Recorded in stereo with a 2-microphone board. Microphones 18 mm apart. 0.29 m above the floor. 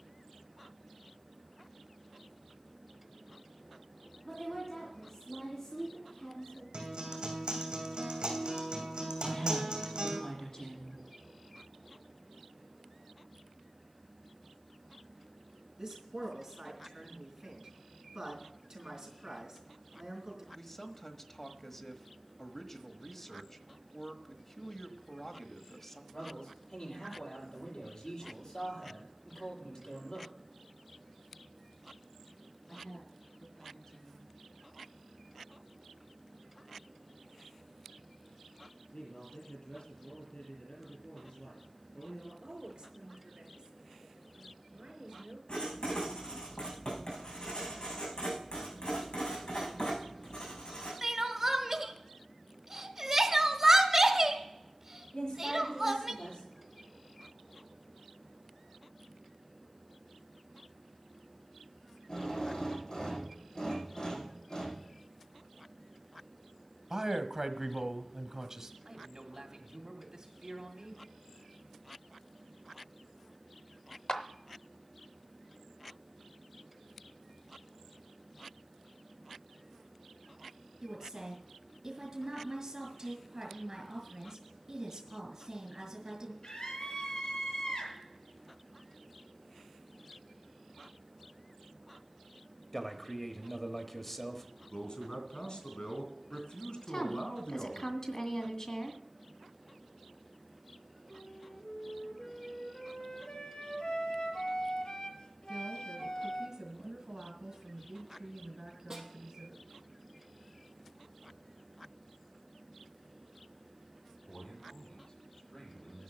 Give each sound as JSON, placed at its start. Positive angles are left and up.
{"t": 4.2, "sound": "a woman speaking", "side_deg": 20, "distance_m": 2.5}
{"t": 6.7, "sound": "a guitar", "side_deg": -80, "distance_m": 3.0}
{"t": 9.2, "sound": "a woman speaking", "side_deg": 40, "distance_m": 8.0}
{"t": 15.8, "sound": "a man speaking", "side_deg": -40, "distance_m": 4.0}
{"t": 20.5, "sound": "a man speaking", "side_deg": 20, "distance_m": 1.3}
{"t": 26.1, "sound": "a man speaking", "side_deg": 40, "distance_m": 7.5}
{"t": 32.7, "sound": "a woman speaking", "side_deg": 45, "distance_m": 4.5}
{"t": 38.9, "sound": "a man speaking", "side_deg": 70, "distance_m": 3.0}
{"t": 42.4, "sound": "a woman speaking", "side_deg": -70, "distance_m": 4.0}
{"t": 45.5, "sound": "writing", "side_deg": 70, "distance_m": 7.0}
{"t": 51.0, "sound": "crying", "side_deg": -30, "distance_m": 1.4}
{"t": 55.1, "sound": "a woman speaking", "side_deg": 60, "distance_m": 7.5}
{"t": 62.1, "sound": "a drill", "side_deg": 45, "distance_m": 6.5}
{"t": 66.9, "sound": "a man speaking", "side_deg": -35, "distance_m": 1.3}
{"t": 68.8, "sound": "a man speaking", "side_deg": -50, "distance_m": 2.5}
{"t": 74.1, "sound": "a clap", "side_deg": 40, "distance_m": 0.9}
{"t": 80.8, "sound": "a woman speaking", "side_deg": -45, "distance_m": 2.0}
{"t": 86.4, "sound": "a scream", "side_deg": 60, "distance_m": 7.0}
{"t": 92.7, "sound": "a man speaking", "side_deg": 15, "distance_m": 1.0}
{"t": 94.7, "sound": "a man speaking", "side_deg": 65, "distance_m": 3.5}
{"t": 96.9, "sound": "a woman speaking", "side_deg": 35, "distance_m": 2.0}
{"t": 101.1, "sound": "a flute", "side_deg": 60, "distance_m": 1.6}
{"t": 105.5, "sound": "a woman speaking", "side_deg": -40, "distance_m": 1.7}
{"t": 108.9, "sound": "a snare drum", "side_deg": -35, "distance_m": 2.5}
{"t": 114.3, "sound": "a man speaking", "side_deg": 40, "distance_m": 7.0}